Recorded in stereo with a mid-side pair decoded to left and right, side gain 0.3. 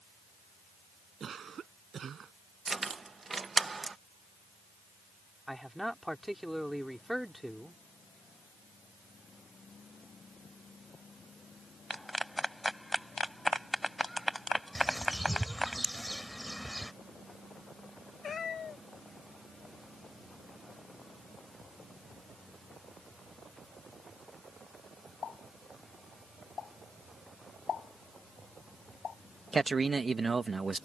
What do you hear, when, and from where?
1.2 s a cough: 65° right
2.7 s keys jangling: 40° right
5.5 s a man speaking: straight ahead
11.9 s a clap: 5° left
14.8 s a bird: 10° right
18.2 s a cat meowing: 65° left
25.2 s a pop: 70° left
29.5 s a man speaking: 50° right